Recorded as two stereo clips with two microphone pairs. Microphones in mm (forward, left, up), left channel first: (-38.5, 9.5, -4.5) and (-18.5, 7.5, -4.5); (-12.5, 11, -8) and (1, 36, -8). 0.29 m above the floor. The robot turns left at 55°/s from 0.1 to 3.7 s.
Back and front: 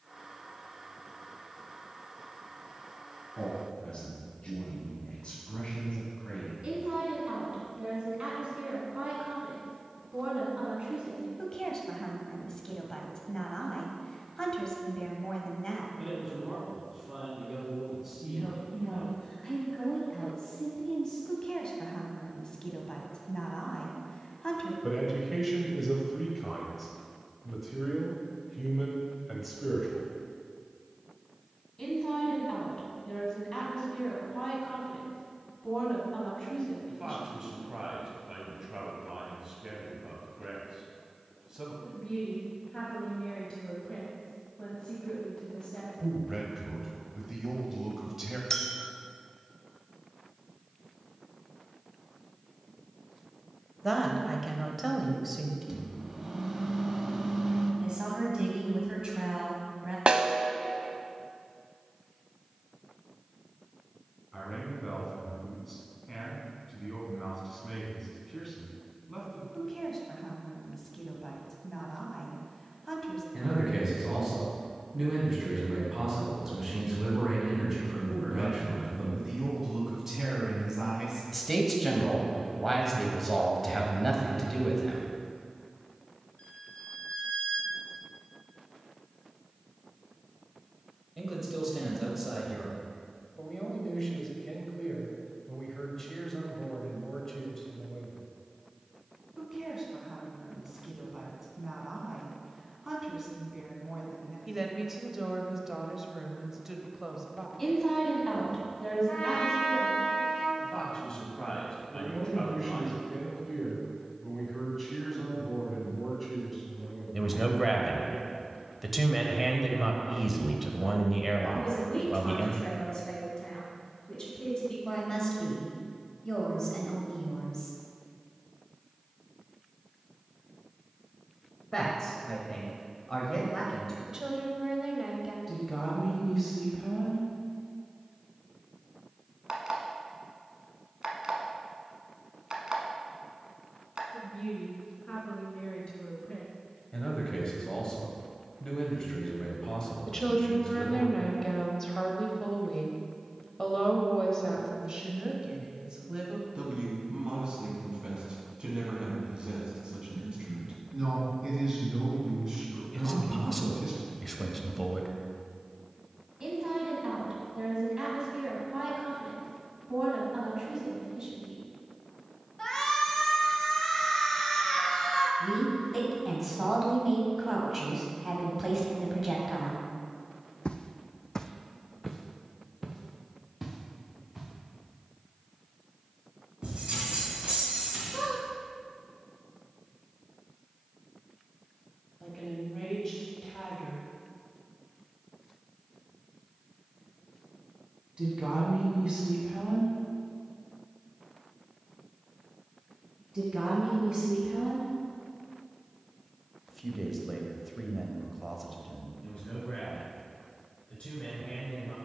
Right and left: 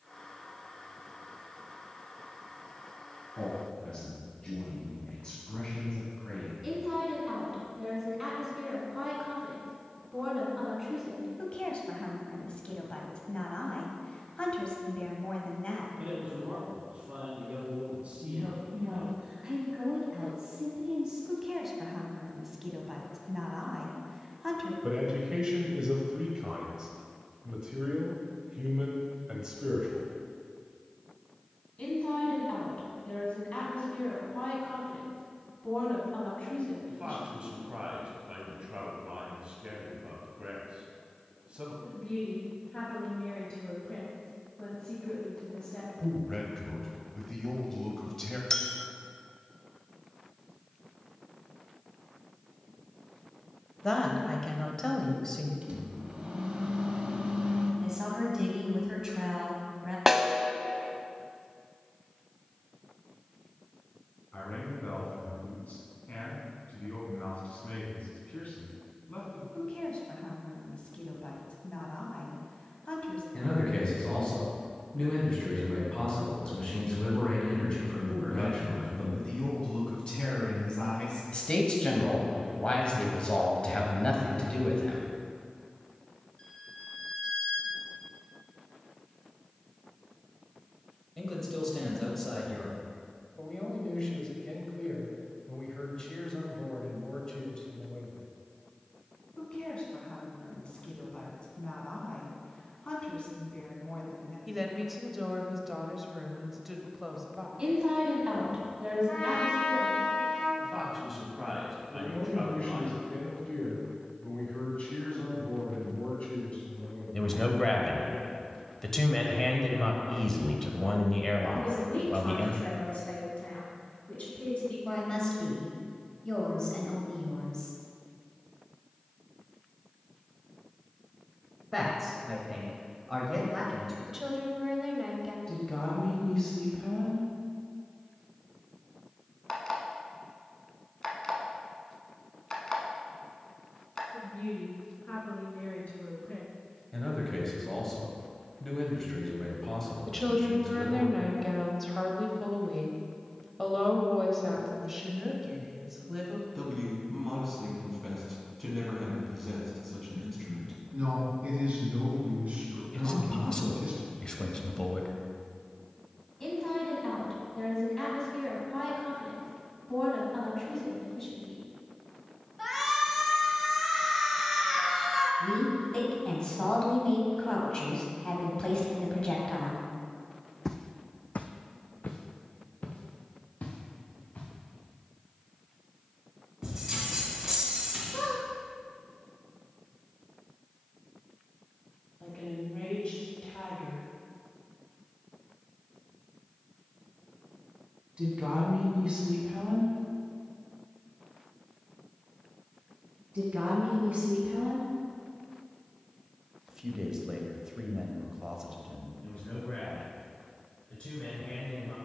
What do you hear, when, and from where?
3.4 s a man speaking: 135° right, 1.9 m; by 6.5 s 150° right, 1.9 m
6.6 s a woman speaking: 20° right, 2.5 m
11.4 s a woman speaking: 140° right, 1.3 m
16.0 s a man speaking: 75° left, 2.5 m
18.2 s a woman speaking: 110° left, 1.5 m
21.3 s a woman speaking: 140° left, 1.4 m
24.8 s a man speaking: 80° left, 1.0 m
31.8 s a woman speaking: 140° right, 2 m
36.9 s a man speaking: 40° left, 1.8 m
41.8 s a woman speaking: 160° right, 1.3 m
46.0 s a man speaking: 55° right, 1.5 m
48.5 s a clink: 155° right, 0.7 m
53.8 s a woman speaking: 80° right, 1.0 m
55.6 s a microwave: 55° left, 1.0 m
57.8 s a woman speaking: straight ahead, 1.9 m
60.1 s a snare drum: 15° right, 0.5 m
64.3 s a man speaking: 105° right, 2 m
69.5 s a woman speaking: 110° right, 1.6 m
73.3 s a man speaking: 70° right, 3 m
78.1 s a man speaking: 70° right, 2.5 m
81.3 s a man speaking: 100° right, 1.4 m
86.4 s a violin: 175° right, 1.8 m
91.2 s a man speaking: 60° right, 1.5 m
93.4 s a man speaking: 135° right, 1.4 m
99.4 s a woman speaking: 75° right, 2 m
104.5 s a woman speaking: 5° right, 0.9 m
107.6 s a woman speaking: 110° left, 1.5 m
109.1 s a trumpet: 165° right, 1.9 m
110.6 s a man speaking: 145° left, 2 m
111.9 s a man speaking: 95° right, 2.5 m
117.1 s a man speaking: 75° right, 0.9 m
121.5 s a man speaking: 140° right, 2.5 m
124.8 s a woman speaking: 155° right, 1.5 m
131.7 s a man speaking: 155° left, 1.3 m
134.1 s a woman speaking: straight ahead, 1.3 m
135.5 s a woman speaking: 80° right, 1.3 m
139.5 s an alarm clock: 55° right, 1.2 m
144.1 s a woman speaking: 145° right, 3 m
146.9 s a man speaking: 175° left, 1.7 m
150.1 s a woman speaking: 170° left, 1.1 m
154.8 s a woman speaking: 10° right, 1.4 m
156.6 s a man speaking: 35° right, 2.5 m
160.9 s a man speaking: 50° left, 2.5 m
162.9 s a man speaking: 105° right, 1.0 m
166.4 s a woman speaking: 50° right, 2 m
172.6 s a shout: 145° left, 1.5 m
175.4 s a woman speaking: 80° right, 1.8 m
180.7 s footsteps: 165° left, 0.5 m; by 184.5 s 85° right, 2.5 m
186.6 s a bell: 5° right, 3 m
188.1 s a squeak: 100° right, 1.8 m
192.2 s a woman speaking: 125° right, 2.0 m
198.2 s a woman speaking: 15° left, 2.5 m
203.3 s a woman speaking: 45° left, 2 m
206.7 s a man speaking: 80° left, 1.0 m
209.2 s a man speaking: 155° right, 3.5 m